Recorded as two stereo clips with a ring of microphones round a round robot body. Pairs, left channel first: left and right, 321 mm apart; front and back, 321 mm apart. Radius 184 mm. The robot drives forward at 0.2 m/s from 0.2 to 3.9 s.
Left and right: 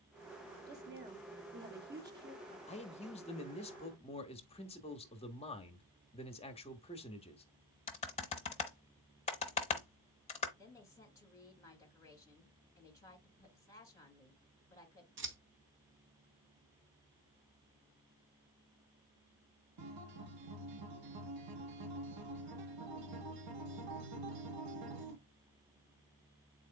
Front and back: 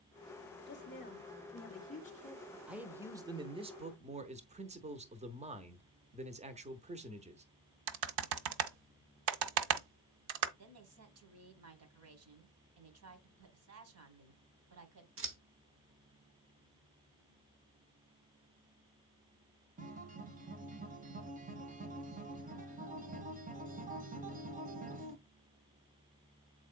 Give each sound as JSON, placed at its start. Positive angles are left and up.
{"t": 0.7, "sound": "a woman speaking", "azimuth_deg": -40, "distance_m": 1.5}
{"t": 2.7, "sound": "a man speaking", "azimuth_deg": 100, "distance_m": 0.8}
{"t": 7.9, "sound": "typing on a keyboard", "azimuth_deg": 160, "distance_m": 0.7}
{"t": 10.6, "sound": "a woman speaking", "azimuth_deg": 170, "distance_m": 1.8}
{"t": 15.2, "sound": "scissors", "azimuth_deg": -140, "distance_m": 1.5}
{"t": 19.8, "sound": "a guitar", "azimuth_deg": -115, "distance_m": 1.4}